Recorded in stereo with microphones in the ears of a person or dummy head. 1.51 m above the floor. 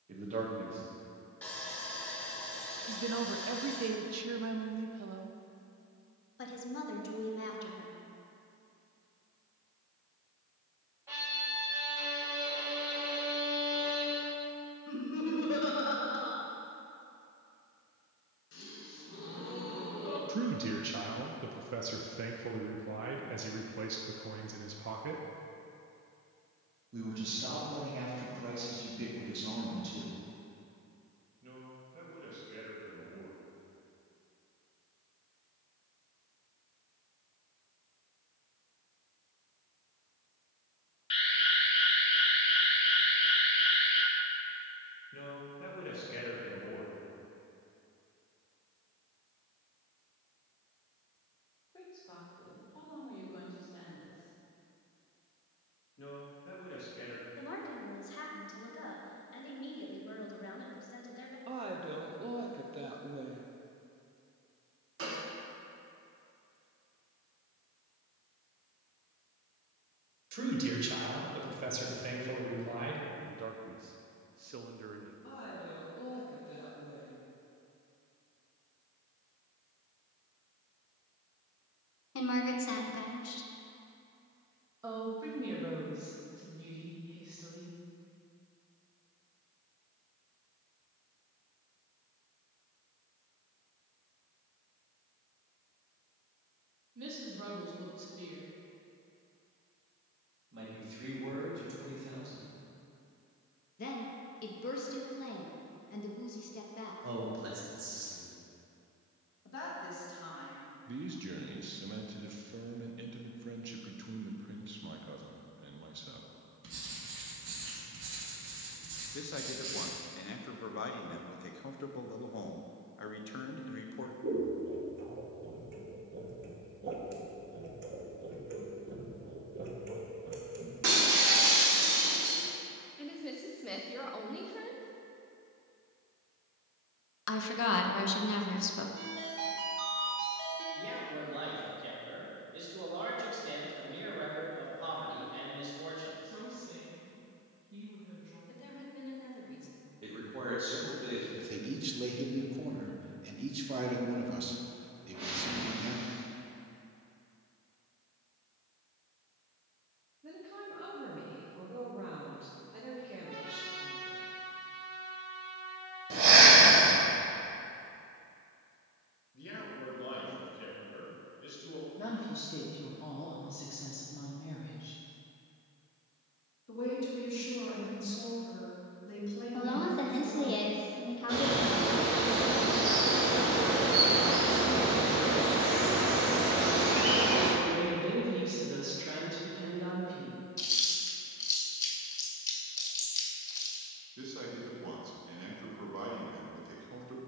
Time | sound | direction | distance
0.1 | a man speaking | 40° right (ahead or behind) | 1.0 m
1.4 | sawing | 5° left (ahead or behind) | 1.0 m
2.9 | a woman speaking | 75° right (ahead or behind) | 0.5 m
6.4 | a woman speaking | 60° left (ahead or behind) | 1.0 m
11.1 | a violin | 10° right (ahead or behind) | 0.7 m
14.9 | laughter | 70° left (ahead or behind) | 1.1 m
18.5 | a gasp | 70° left (ahead or behind) | 1.5 m
20.3 | a man speaking | 70° right (ahead or behind) | 0.5 m
26.9 | a man speaking | 65° right (ahead or behind) | 1.1 m
31.4 | a man speaking | 50° right (ahead or behind) | 1.5 m
41.1 | an alarm | 30° left (ahead or behind) | 0.7 m
45.1 | a man speaking | 50° left (ahead or behind) | 1.4 m
51.7 | a woman speaking | 25° left (ahead or behind) | 1.6 m
56.0 | a man speaking | 80° left | 1.9 m
57.4 | a woman speaking | 80° left | 1.3 m
61.5 | a woman speaking | 25° right (ahead or behind) | 0.7 m
65.0 | a gunshot | 70° right (ahead or behind) | 1.9 m
70.3 | a man speaking | 55° right (ahead or behind) | 1.5 m
73.2 | a man speaking | 45° right (ahead or behind) | 0.5 m
75.2 | a woman speaking | 80° left | 2.5 m
82.2 | a woman speaking | 75° left (ahead or behind) | 0.7 m
84.8 | a woman speaking | 15° right (ahead or behind) | 1.2 m
97.0 | a woman speaking | 80° right | 1.9 m
100.5 | a man speaking | 70° right (ahead or behind) | 2 m
103.8 | a woman speaking | 50° left (ahead or behind) | 0.8 m
107.0 | a man speaking | 70° right (ahead or behind) | 1.5 m
109.5 | a woman speaking | 70° left (ahead or behind) | 1.3 m
110.9 | a man speaking | 50° right (ahead or behind) | 0.6 m
116.6 | writing | 75° right (ahead or behind) | 1.3 m
119.1 | a man speaking | 65° left (ahead or behind) | 0.6 m
124.2 | scissors | 65° right (ahead or behind) | 1.0 m
130.8 | breaking glass | 55° right (ahead or behind) | 1.3 m
133.0 | a woman speaking | 5° left (ahead or behind) | 0.8 m
137.3 | a woman speaking | 70° left (ahead or behind) | 0.7 m
139.0 | a ringtone | 70° right (ahead or behind) | 2.5 m
140.8 | a man speaking | 80° right | 2 m
146.2 | a woman speaking | 75° right (ahead or behind) | 2 m
148.5 | a woman speaking | 65° left (ahead or behind) | 1.9 m
150.0 | a man speaking | 30° right (ahead or behind) | 1.5 m
151.4 | a man speaking | 35° right (ahead or behind) | 0.9 m
154.9 | a whoosh | 30° right (ahead or behind) | 1.4 m
160.2 | a woman speaking | 35° right (ahead or behind) | 0.9 m
163.2 | a trumpet | 70° right (ahead or behind) | 2 m
166.1 | breathing | 55° right (ahead or behind) | 1.6 m
169.3 | a man speaking | 65° left (ahead or behind) | 2 m
172.0 | a woman speaking | 35° left (ahead or behind) | 0.9 m
176.7 | a woman speaking | 80° left | 2.5 m
179.5 | a woman speaking | 25° left (ahead or behind) | 0.8 m
181.3 | a bird | 60° right (ahead or behind) | 2.0 m
187.6 | a woman speaking | 75° right (ahead or behind) | 1.9 m
190.6 | chewing | 15° left (ahead or behind) | 0.9 m
194.2 | a man speaking | 85° right | 1.4 m